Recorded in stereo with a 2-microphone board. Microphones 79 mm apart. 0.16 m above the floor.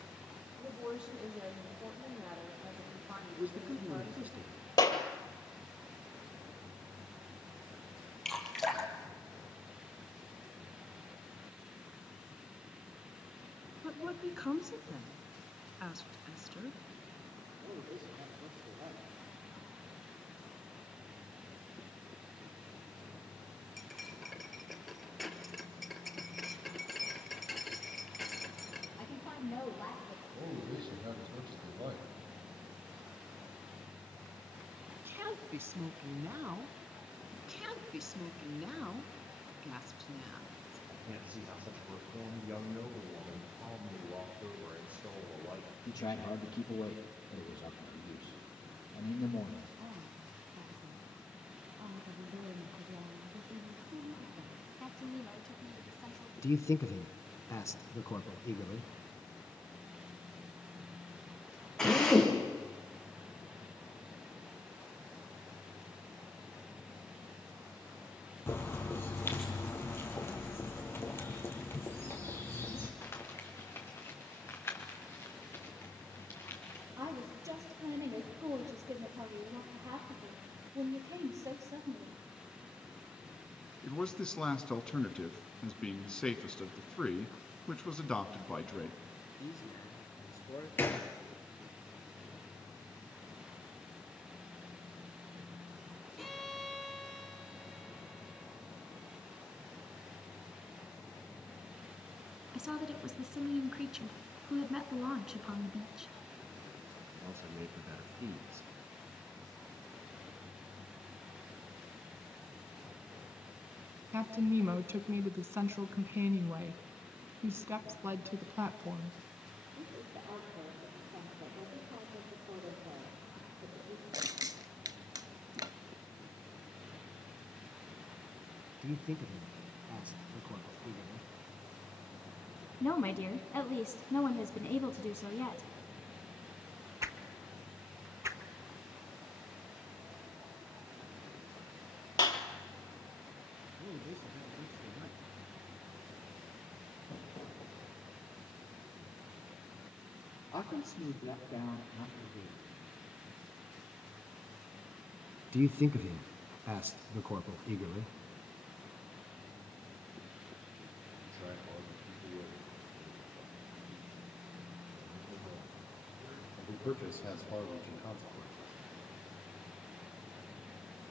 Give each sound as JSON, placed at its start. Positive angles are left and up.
{"t": 0.6, "sound": "a woman speaking", "side_deg": -15, "distance_m": 5.0}
{"t": 3.3, "sound": "a man speaking", "side_deg": -20, "distance_m": 1.9}
{"t": 4.8, "sound": "a clap", "side_deg": 60, "distance_m": 3.0}
{"t": 8.2, "sound": "dripping", "side_deg": 5, "distance_m": 4.0}
{"t": 13.8, "sound": "a woman speaking", "side_deg": -5, "distance_m": 1.3}
{"t": 17.6, "sound": "a man speaking", "side_deg": -80, "distance_m": 7.0}
{"t": 23.8, "sound": "cutlery clinking", "side_deg": 0, "distance_m": 2.0}
{"t": 29.0, "sound": "a woman speaking", "side_deg": 25, "distance_m": 4.5}
{"t": 30.3, "sound": "a man speaking", "side_deg": -75, "distance_m": 6.0}
{"t": 34.9, "sound": "a woman speaking", "side_deg": -30, "distance_m": 1.2}
{"t": 37.3, "sound": "a woman speaking", "side_deg": -5, "distance_m": 1.4}
{"t": 40.9, "sound": "a man speaking", "side_deg": -20, "distance_m": 8.0}
{"t": 45.9, "sound": "a man speaking", "side_deg": 70, "distance_m": 5.0}
{"t": 49.8, "sound": "a woman speaking", "side_deg": -65, "distance_m": 4.0}
{"t": 54.8, "sound": "a woman speaking", "side_deg": 10, "distance_m": 1.7}
{"t": 56.4, "sound": "a man speaking", "side_deg": 40, "distance_m": 1.3}
{"t": 61.8, "sound": "a drill", "side_deg": 10, "distance_m": 7.5}
{"t": 68.5, "sound": "a bird", "side_deg": 30, "distance_m": 3.5}
{"t": 73.0, "sound": "crumpling", "side_deg": 30, "distance_m": 3.5}
{"t": 77.0, "sound": "a woman speaking", "side_deg": -45, "distance_m": 4.0}
{"t": 83.8, "sound": "a man speaking", "side_deg": 10, "distance_m": 1.5}
{"t": 89.4, "sound": "a man speaking", "side_deg": 45, "distance_m": 2.5}
{"t": 90.8, "sound": "a gunshot", "side_deg": 25, "distance_m": 3.0}
{"t": 96.2, "sound": "a violin", "side_deg": 0, "distance_m": 3.5}
{"t": 102.5, "sound": "a woman speaking", "side_deg": -5, "distance_m": 2.0}
{"t": 107.2, "sound": "a man speaking", "side_deg": -35, "distance_m": 1.4}
{"t": 114.1, "sound": "a woman speaking", "side_deg": -30, "distance_m": 1.2}
{"t": 119.8, "sound": "a woman speaking", "side_deg": -75, "distance_m": 5.0}
{"t": 124.1, "sound": "crushing", "side_deg": -55, "distance_m": 0.7}
{"t": 128.8, "sound": "a man speaking", "side_deg": -15, "distance_m": 1.1}
{"t": 132.8, "sound": "a woman speaking", "side_deg": 30, "distance_m": 1.2}
{"t": 137.0, "sound": "a whoosh", "side_deg": -40, "distance_m": 0.8}
{"t": 142.2, "sound": "a clap", "side_deg": 65, "distance_m": 2.5}
{"t": 143.8, "sound": "a man speaking", "side_deg": -35, "distance_m": 2.0}
{"t": 147.0, "sound": "crumpling", "side_deg": 55, "distance_m": 5.0}
{"t": 150.5, "sound": "a woman speaking", "side_deg": 65, "distance_m": 3.0}
{"t": 155.5, "sound": "a man speaking", "side_deg": -25, "distance_m": 1.1}
{"t": 161.2, "sound": "a man speaking", "side_deg": -40, "distance_m": 6.0}
{"t": 166.6, "sound": "a man speaking", "side_deg": 40, "distance_m": 5.0}